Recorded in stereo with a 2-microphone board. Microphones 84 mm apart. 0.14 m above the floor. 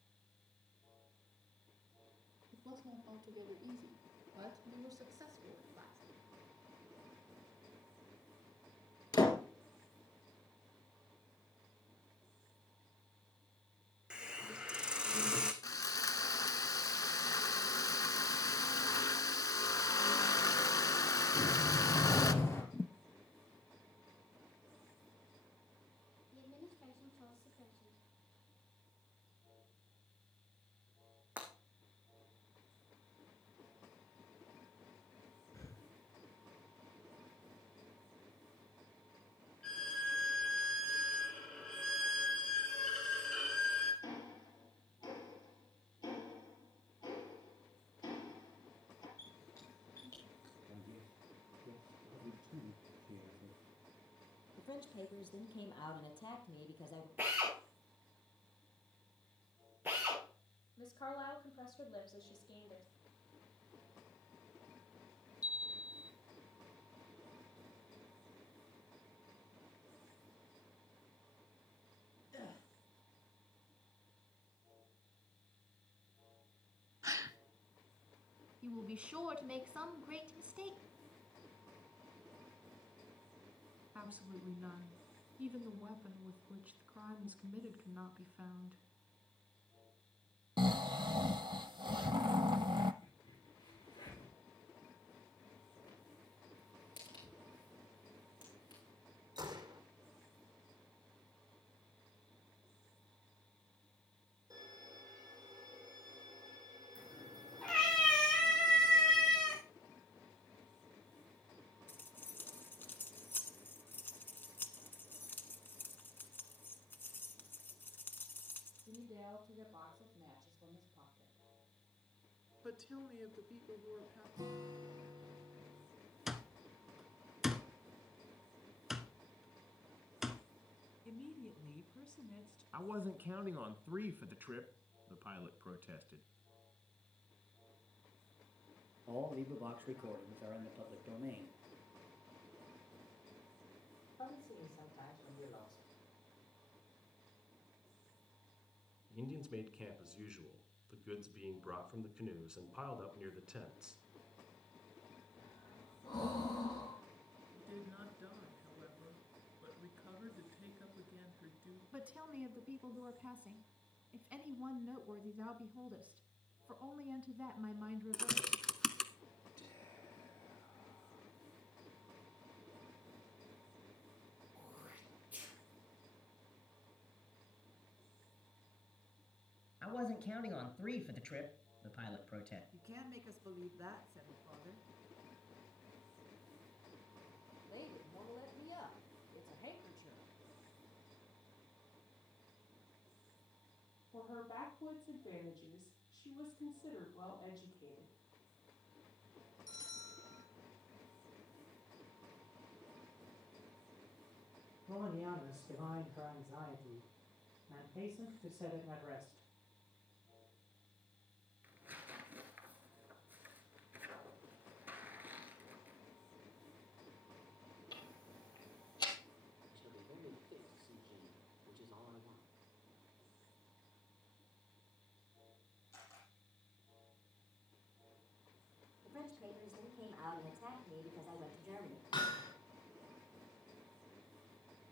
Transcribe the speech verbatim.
It was not altogether easy, but we were successful at last. The administration chose security. The French papers then came out and attacked me because I... Miss Carlyle compressed her lips as she scanned it. You will be sure to make some great mistake. Absolutely none. Even the weapon with which the crime was committed cannot be found. Jimmy Dale took a box of matches from his pocket. But tell me of the people who are passing. Immediately, Personet's... I wasn't counting on three for the trip, the pilot protested. All LibriVox recordings are in the public domain. Policy is sometimes when we're lost. The Indians made camp as usual, the goods being brought from the canoes and piled up near the tents. He did not die, however, but recovered to take up again her duty. But tell me of the people who are passing. If any one noteworthy thou beholdest, for only unto that my mind reverts. I wasn't counting on three for the trip, the pilot protested. You can't make us believe that, said the father. They didn't want to let me up. It's a handkerchief. For her backwoods advantages, she was considered well educated. Polonianus divined her anxiety and hastened to set it at rest. The French papers then came out and attacked me because I went to Germany.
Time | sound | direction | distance
2.5 | a woman speaking | 60° right (ahead or behind) | 3 m
9.1 | a door slam | 60° left (ahead or behind) | 2.5 m
14.1 | a hiss | 10° right (ahead or behind) | 1.4 m
15.6 | sawing | 50° left (ahead or behind) | 0.5 m
21.3 | a whoosh | 35° left (ahead or behind) | 3 m
22.7 | a thud | 20° left (ahead or behind) | 0.8 m
26.3 | a woman speaking | 15° left (ahead or behind) | 5 m
31.4 | breaking glass | 20° right (ahead or behind) | 3 m
35.5 | breathing | 45° left (ahead or behind) | 0.9 m
39.6 | a violin | 10° left (ahead or behind) | 3.5 m
44.0 | ticking | 60° left (ahead or behind) | 3.5 m
49.2 | a squeak | 40° left (ahead or behind) | 6 m
50.7 | a man speaking | 65° right (ahead or behind) | 3.5 m
54.6 | a woman speaking | 65° left (ahead or behind) | 3 m
57.2 | a drill | 25° right (ahead or behind) | 6.5 m
60.8 | a woman speaking | 75° left (ahead or behind) | 5.5 m
65.4 | a chime | 60° left (ahead or behind) | 0.6 m
72.3 | a gasp | 50° left (ahead or behind) | 2.5 m
77.0 | a gasp | 45° right (ahead or behind) | 0.6 m
78.6 | a woman speaking | 15° right (ahead or behind) | 1.0 m
84.0 | a woman speaking | 20° right (ahead or behind) | 1.7 m
90.6 | snoring | 80° right | 0.7 m
93.0 | a crack | 85° left | 7.5 m
99.4 | a gunshot | 60° right (ahead or behind) | 1.7 m
104.5 | a violin | 50° right (ahead or behind) | 5.5 m
107.0 | a cat meowing | 10° left (ahead or behind) | 5 m
111.9 | keys jangling | 25° left (ahead or behind) | 1.1 m
118.8 | a woman speaking | 45° right (ahead or behind) | 5.5 m
122.6 | a woman speaking | 5° right (ahead or behind) | 1.4 m
124.4 | a guitar | 55° right (ahead or behind) | 2.5 m
126.3 | an alarm clock | 5° right (ahead or behind) | 0.9 m
131.1 | a woman speaking | 15° left (ahead or behind) | 1.6 m
132.7 | a man speaking | 25° right (ahead or behind) | 1.1 m
139.1 | a man speaking | 25° right (ahead or behind) | 2.5 m
144.2 | a man speaking | 75° left (ahead or behind) | 8.5 m
149.1 | a man speaking | 10° right (ahead or behind) | 1.8 m
155.4 | breathing | 75° left (ahead or behind) | 6.5 m
157.6 | a woman speaking | 25° right (ahead or behind) | 1.9 m
161.9 | a woman speaking | 20° right (ahead or behind) | 1.6 m
168.1 | typing on a keyboard | 10° left (ahead or behind) | 0.8 m
169.6 | whispering | 55° left (ahead or behind) | 2.5 m
174.6 | throat clearing | 20° right (ahead or behind) | 5 m
179.8 | a man speaking | 15° left (ahead or behind) | 1.8 m
182.7 | a woman speaking | 40° right (ahead or behind) | 2.0 m
187.7 | a woman speaking | 50° left (ahead or behind) | 2.5 m
194.1 | a woman speaking | 75° left (ahead or behind) | 5.5 m
199.7 | a bell | 50° left (ahead or behind) | 3 m
204.9 | a man speaking | 15° right (ahead or behind) | 6 m
211.6 | tearing paper | 25° right (ahead or behind) | 1.8 m
217.9 | ticking | 60° left (ahead or behind) | 2.5 m
219.7 | a man speaking | 75° right (ahead or behind) | 4.5 m
225.9 | a camera shutter | 40° left (ahead or behind) | 5.5 m
229.0 | a woman speaking | 10° right (ahead or behind) | 9 m
232.1 | hammering | 80° left | 8 m